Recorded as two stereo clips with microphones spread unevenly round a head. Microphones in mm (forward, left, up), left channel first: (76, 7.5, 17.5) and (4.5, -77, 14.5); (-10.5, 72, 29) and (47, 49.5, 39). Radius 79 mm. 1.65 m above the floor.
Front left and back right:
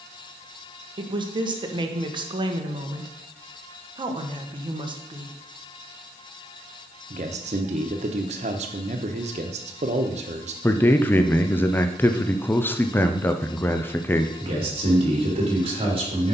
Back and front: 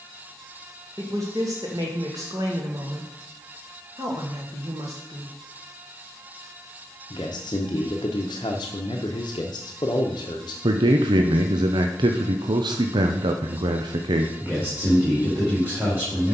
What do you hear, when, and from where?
1.0 s a woman speaking: 80° right, 1.5 m
7.1 s a man speaking: 160° right, 0.9 m
10.6 s a man speaking: 25° right, 0.7 m
14.4 s a man speaking: 95° right, 4 m